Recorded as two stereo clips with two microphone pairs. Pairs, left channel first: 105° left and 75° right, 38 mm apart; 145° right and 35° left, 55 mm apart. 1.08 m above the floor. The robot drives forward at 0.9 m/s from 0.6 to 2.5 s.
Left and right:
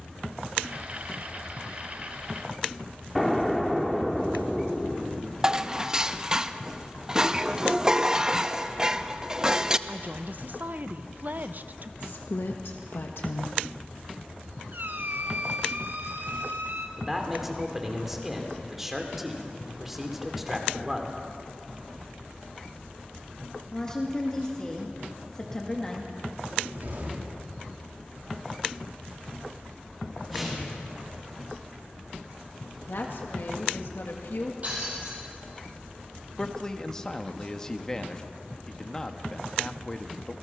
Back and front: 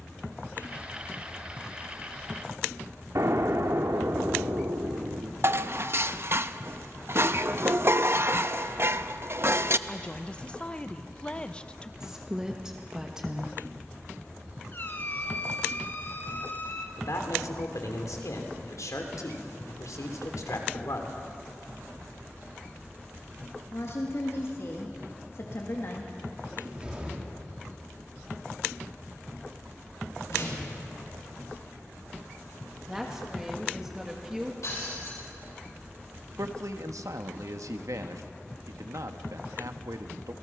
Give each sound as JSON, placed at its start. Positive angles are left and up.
{"t": 3.1, "sound": "an explosion", "azimuth_deg": 20, "distance_m": 1.4}
{"t": 5.4, "sound": "dishes clattering", "azimuth_deg": -5, "distance_m": 0.6}
{"t": 9.9, "sound": "a woman speaking", "azimuth_deg": -80, "distance_m": 1.0}
{"t": 12.0, "sound": "a woman speaking", "azimuth_deg": 110, "distance_m": 1.1}
{"t": 14.7, "sound": "a squeak", "azimuth_deg": -100, "distance_m": 1.6}
{"t": 17.0, "sound": "a man speaking", "azimuth_deg": -155, "distance_m": 3.0}
{"t": 23.7, "sound": "a woman speaking", "azimuth_deg": 180, "distance_m": 2.0}
{"t": 26.5, "sound": "a cupboard door", "azimuth_deg": -35, "distance_m": 3.0}
{"t": 30.3, "sound": "a whoosh", "azimuth_deg": -155, "distance_m": 8.0}
{"t": 32.9, "sound": "a woman speaking", "azimuth_deg": 110, "distance_m": 1.9}
{"t": 34.6, "sound": "breaking glass", "azimuth_deg": -125, "distance_m": 8.5}
{"t": 36.4, "sound": "a man speaking", "azimuth_deg": 30, "distance_m": 1.3}